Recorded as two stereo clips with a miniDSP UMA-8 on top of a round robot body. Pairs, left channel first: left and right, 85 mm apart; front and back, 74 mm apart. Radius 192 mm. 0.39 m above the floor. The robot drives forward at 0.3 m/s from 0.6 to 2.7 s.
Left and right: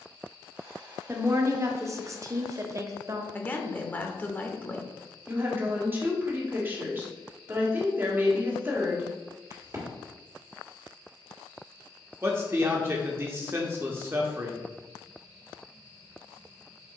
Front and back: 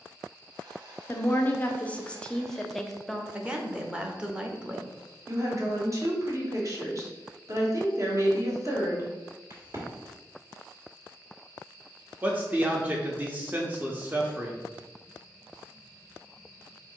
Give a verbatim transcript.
The morning of the sixteenth at Thanksgiving, again, they laughed delightfully. You have drawn two pretty pictures, but I think there may be a third. What's the object of this senseless suffering?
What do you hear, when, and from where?
1.1 s a woman speaking: 45° right, 1.1 m; by 3.2 s 85° right, 1.0 m
3.4 s a woman speaking: 120° left, 1.0 m
5.3 s a woman speaking: 150° right, 1.8 m
9.5 s a crack: 135° right, 2 m
12.2 s a man speaking: 130° right, 0.9 m